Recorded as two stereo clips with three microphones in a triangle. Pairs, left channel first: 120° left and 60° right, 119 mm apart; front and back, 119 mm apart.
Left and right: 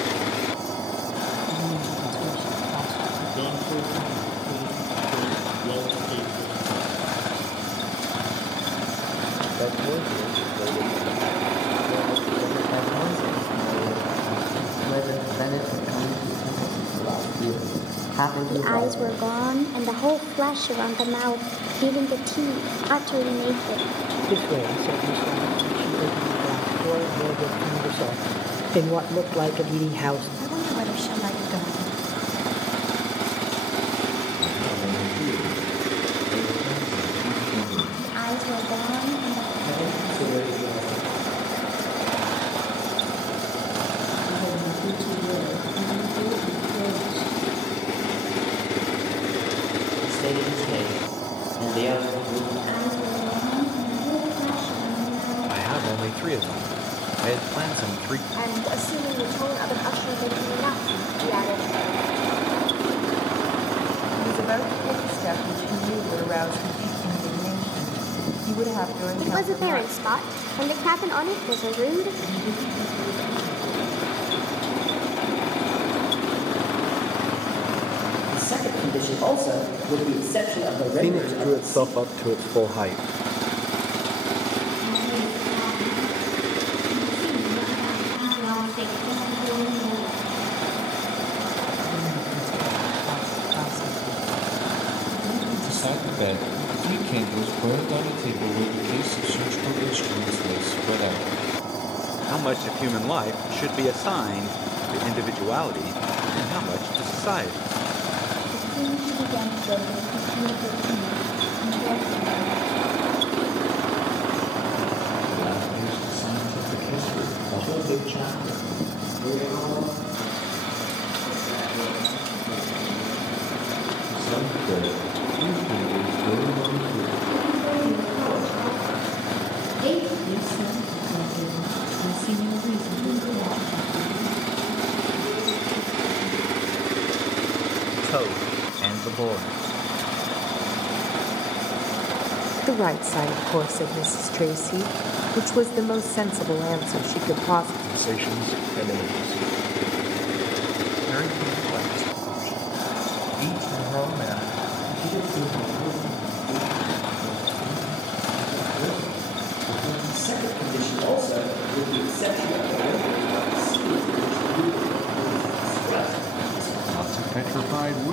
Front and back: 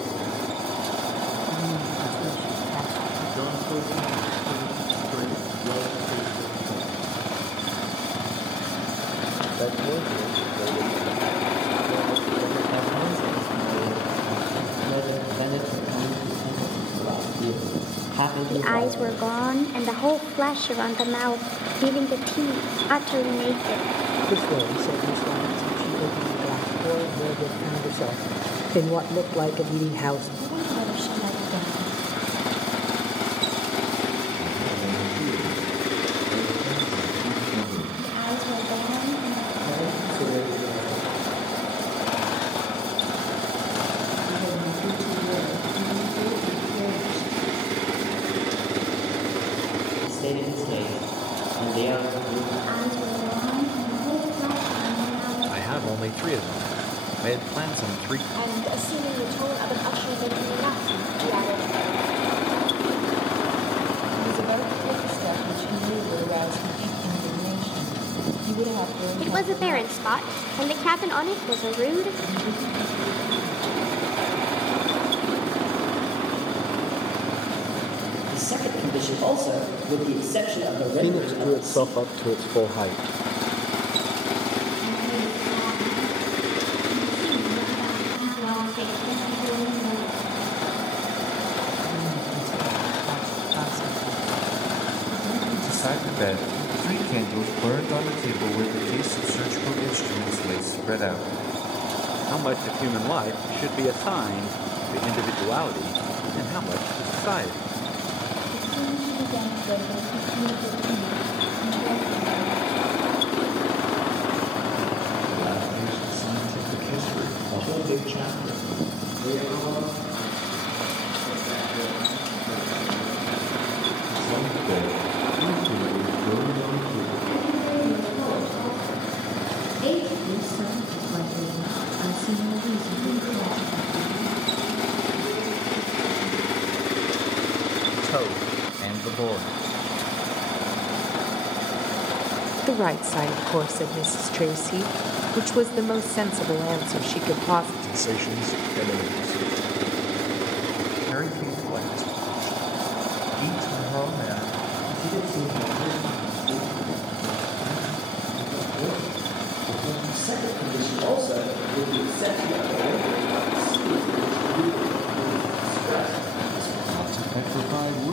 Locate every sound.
1.3 s a woman speaking: 110° right, 3 m
3.4 s a man speaking: 125° left, 4 m
9.6 s a man speaking: 35° right, 1.3 m
12.7 s a man speaking: 170° left, 3 m
18.5 s a woman speaking: 70° right, 0.9 m
24.3 s a man speaking: 5° right, 1.2 m
30.4 s a woman speaking: 155° right, 2 m
34.4 s a man speaking: 150° right, 6 m
38.0 s a woman speaking: 175° right, 2.5 m
39.6 s a man speaking: 135° left, 7.5 m
44.3 s a woman speaking: 165° left, 6 m
50.0 s a man speaking: 30° left, 9.5 m
52.5 s a woman speaking: 130° left, 6 m
55.5 s a man speaking: 120° right, 1.5 m
58.4 s a woman speaking: 165° left, 1.5 m
64.2 s a woman speaking: 170° right, 2.5 m
69.2 s a woman speaking: 75° right, 1.1 m
72.2 s a woman speaking: 160° left, 5.5 m
78.3 s a man speaking: 170° right, 8.5 m
80.9 s a man speaking: straight ahead, 1.0 m
84.8 s a woman speaking: 25° right, 9.5 m
91.7 s a woman speaking: 120° right, 3 m
95.7 s a man speaking: 65° right, 2.5 m
102.3 s a man speaking: 30° left, 0.8 m
108.5 s a woman speaking: 20° left, 2.5 m
115.3 s a man speaking: 150° left, 8.5 m
119.2 s a man speaking: 70° left, 5 m
124.1 s a man speaking: 165° left, 4.5 m
127.3 s a woman speaking: 10° right, 6.5 m
130.2 s a woman speaking: 125° left, 4.5 m
132.9 s a man speaking: 20° right, 8.5 m
137.9 s a man speaking: 50° left, 1.6 m
142.7 s a woman speaking: 80° left, 1.0 m
147.8 s a man speaking: 175° left, 0.9 m
151.1 s a man speaking: 60° left, 2.5 m
154.9 s a man speaking: 115° left, 6.5 m
160.1 s a man speaking: 130° left, 8.5 m
166.9 s a man speaking: 140° right, 2.5 m